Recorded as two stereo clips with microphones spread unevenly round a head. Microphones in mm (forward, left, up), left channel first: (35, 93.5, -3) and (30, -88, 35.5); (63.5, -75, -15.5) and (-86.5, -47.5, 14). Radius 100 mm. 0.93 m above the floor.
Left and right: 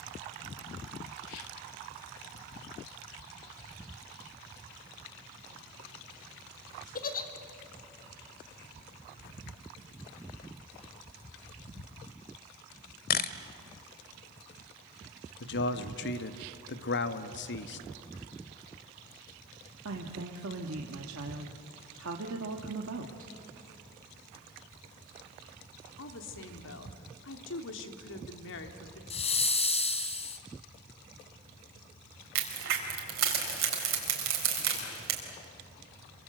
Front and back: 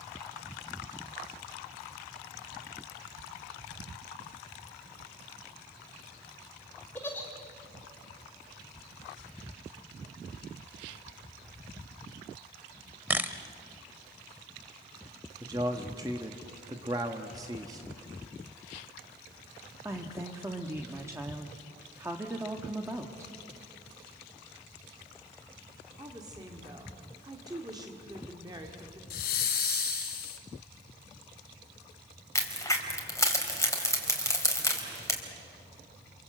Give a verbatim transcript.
The jaws retreated, the growling ceased. I am thankful indeed, my child. How did it all come about? All the same, though, I do wish you could have been married with him.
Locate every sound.
7.0 s a giggle: 65° left, 2.0 m
13.1 s a camera shutter: 115° left, 0.8 m
15.4 s a man speaking: 95° left, 1.2 m
19.9 s a woman speaking: 115° right, 1.5 m
26.0 s a woman speaking: 95° left, 1.8 m
29.1 s a hiss: 25° left, 1.4 m
32.4 s a crack: 80° right, 3.5 m